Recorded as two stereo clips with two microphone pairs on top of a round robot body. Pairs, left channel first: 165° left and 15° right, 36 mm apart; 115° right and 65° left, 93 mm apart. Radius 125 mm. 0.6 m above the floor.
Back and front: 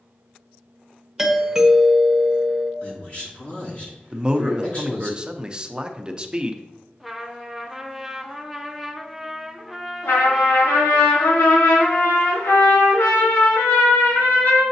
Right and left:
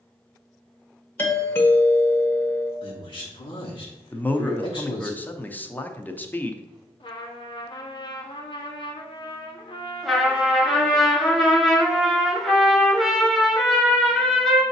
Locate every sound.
1.2 s a doorbell: 60° right, 1.5 m
2.8 s a man speaking: 145° right, 1.4 m
4.1 s a man speaking: 40° right, 0.9 m
7.0 s a trumpet: 95° right, 1.1 m
10.0 s a trumpet: 160° left, 1.3 m